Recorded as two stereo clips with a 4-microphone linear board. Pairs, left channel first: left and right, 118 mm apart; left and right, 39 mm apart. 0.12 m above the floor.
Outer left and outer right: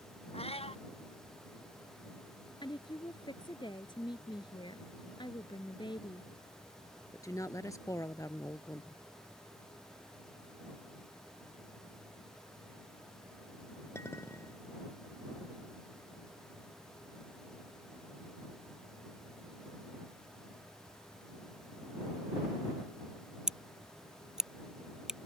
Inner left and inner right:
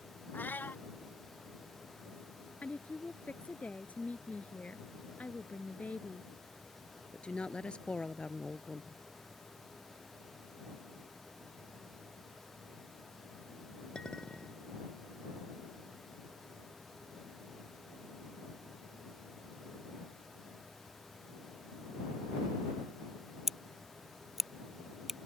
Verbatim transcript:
And if you will fix a day to meet me here, I will bring the baby. But do not let us quarrel about an old woman.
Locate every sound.
0.3 s a cat meowing: 60° left (ahead or behind)
2.6 s a woman speaking: 45° left (ahead or behind)
7.1 s a woman speaking: 25° left (ahead or behind)
13.9 s a clink: 20° left (ahead or behind)
23.5 s scissors: 5° right (ahead or behind)